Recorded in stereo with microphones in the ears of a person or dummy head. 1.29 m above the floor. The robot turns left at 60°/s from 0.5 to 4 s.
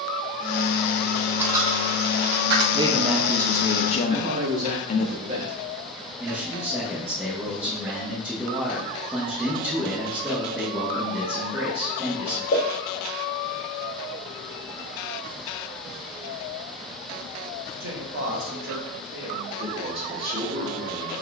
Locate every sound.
1.4 s a dropped coin: 15° right (ahead or behind), 1.1 m; by 2.6 s 60° right (ahead or behind), 1.1 m
2.7 s a man speaking: 150° right, 0.5 m; by 5.1 s 130° left, 0.5 m
4.1 s a man speaking: 35° right (ahead or behind), 1.0 m
6.2 s a man speaking: 5° right (ahead or behind), 1.0 m
12.5 s a pop: 25° left (ahead or behind), 1.3 m
17.8 s a man speaking: 60° right (ahead or behind), 1.1 m
19.6 s a man speaking: 35° right (ahead or behind), 1.0 m